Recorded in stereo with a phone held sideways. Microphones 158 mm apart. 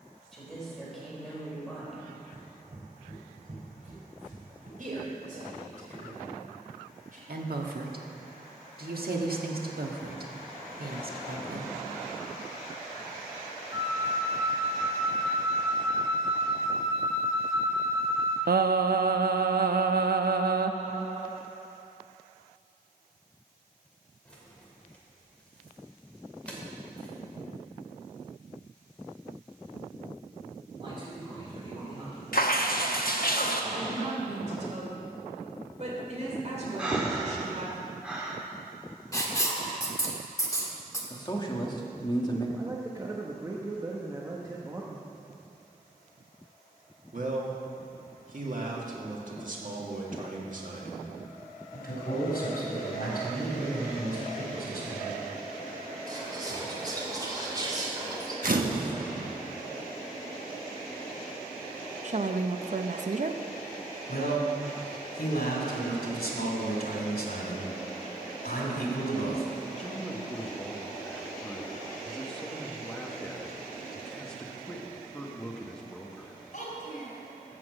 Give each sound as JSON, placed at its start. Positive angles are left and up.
{"t": 0.3, "sound": "a woman speaking", "side_deg": 0, "distance_m": 4.5}
{"t": 2.3, "sound": "running footsteps", "side_deg": -45, "distance_m": 3.5}
{"t": 4.8, "sound": "a man speaking", "side_deg": -60, "distance_m": 4.5}
{"t": 7.3, "sound": "a woman speaking", "side_deg": -75, "distance_m": 1.5}
{"t": 13.7, "sound": "a flute", "side_deg": -40, "distance_m": 2.5}
{"t": 18.5, "sound": "singing", "side_deg": -80, "distance_m": 0.6}
{"t": 24.2, "sound": "keys jangling", "side_deg": 10, "distance_m": 2.0}
{"t": 30.8, "sound": "a man speaking", "side_deg": -35, "distance_m": 4.0}
{"t": 32.3, "sound": "dripping", "side_deg": 70, "distance_m": 0.9}
{"t": 33.7, "sound": "a woman speaking", "side_deg": -45, "distance_m": 2.5}
{"t": 36.8, "sound": "breathing", "side_deg": -5, "distance_m": 1.8}
{"t": 39.1, "sound": "writing", "side_deg": 20, "distance_m": 1.5}
{"t": 41.1, "sound": "a man speaking", "side_deg": 25, "distance_m": 1.6}
{"t": 42.6, "sound": "a man speaking", "side_deg": -20, "distance_m": 1.0}
{"t": 47.1, "sound": "a man speaking", "side_deg": -55, "distance_m": 2.0}
{"t": 51.7, "sound": "a man speaking", "side_deg": 70, "distance_m": 4.0}
{"t": 56.1, "sound": "whispering", "side_deg": -25, "distance_m": 3.0}
{"t": 58.4, "sound": "a camera shutter", "side_deg": -65, "distance_m": 1.3}
{"t": 62.0, "sound": "a woman speaking", "side_deg": -50, "distance_m": 0.6}
{"t": 64.1, "sound": "a man speaking", "side_deg": 75, "distance_m": 2.5}
{"t": 69.7, "sound": "a man speaking", "side_deg": 5, "distance_m": 1.4}
{"t": 76.5, "sound": "a child speaking", "side_deg": 50, "distance_m": 3.0}